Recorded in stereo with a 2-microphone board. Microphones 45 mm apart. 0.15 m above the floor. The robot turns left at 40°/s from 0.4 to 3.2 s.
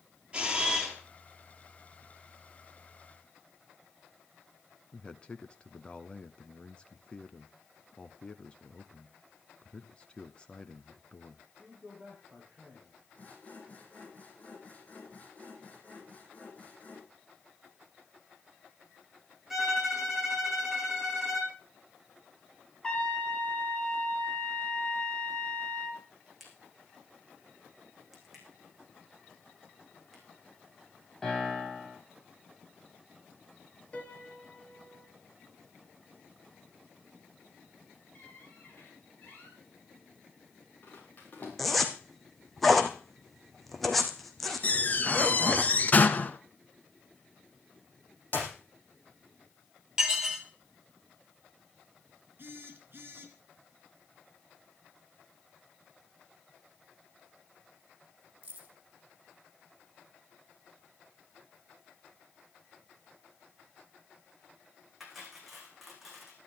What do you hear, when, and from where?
0.3 s a camera shutter: 30° right (ahead or behind), 3.5 m; by 1.0 s 10° right (ahead or behind), 3.5 m
4.9 s a man speaking: 25° left (ahead or behind), 1.1 m
11.6 s a man speaking: centre (ahead or behind), 6.5 m
13.2 s sawing: 35° left (ahead or behind), 4 m
19.5 s a violin: 5° right (ahead or behind), 4.5 m
22.8 s a trumpet: 20° left (ahead or behind), 3.5 m
26.4 s a crack: 5° right (ahead or behind), 6.5 m
31.2 s a piano: 10° left (ahead or behind), 7 m
33.9 s a piano: 35° left (ahead or behind), 2 m
38.1 s a squeak: 40° left (ahead or behind), 6 m
41.6 s a zipper: centre (ahead or behind), 2 m
44.6 s a door slam: 40° left (ahead or behind), 1.4 m
48.3 s a clap: 40° left (ahead or behind), 7 m
50.0 s dishes clattering: 15° right (ahead or behind), 2 m
52.4 s a phone buzzing: 50° right (ahead or behind), 3.5 m
58.4 s keys jangling: 35° right (ahead or behind), 4 m
65.0 s cutlery clinking: 5° right (ahead or behind), 5.5 m